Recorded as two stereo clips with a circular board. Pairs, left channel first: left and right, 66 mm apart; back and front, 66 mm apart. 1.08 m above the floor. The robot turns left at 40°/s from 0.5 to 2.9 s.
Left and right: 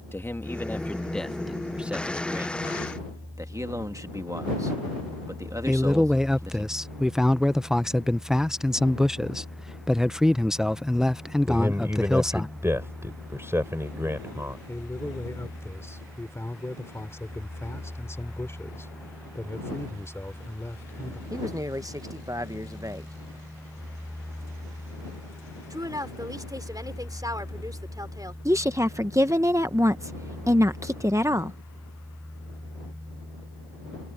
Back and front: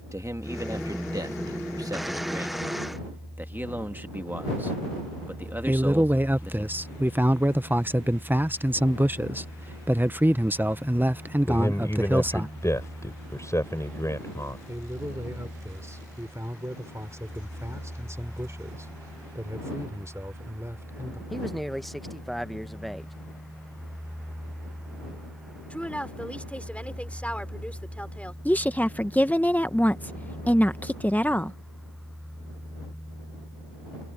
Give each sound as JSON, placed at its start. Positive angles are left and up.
{"t": 0.1, "sound": "a man speaking", "azimuth_deg": 40}
{"t": 5.7, "sound": "a man speaking", "azimuth_deg": -15}
{"t": 11.5, "sound": "a man speaking", "azimuth_deg": -140}
{"t": 14.7, "sound": "a man speaking", "azimuth_deg": 45}
{"t": 21.3, "sound": "a man speaking", "azimuth_deg": -90}
{"t": 25.7, "sound": "a woman speaking", "azimuth_deg": -110}
{"t": 28.4, "sound": "a woman speaking", "azimuth_deg": -120}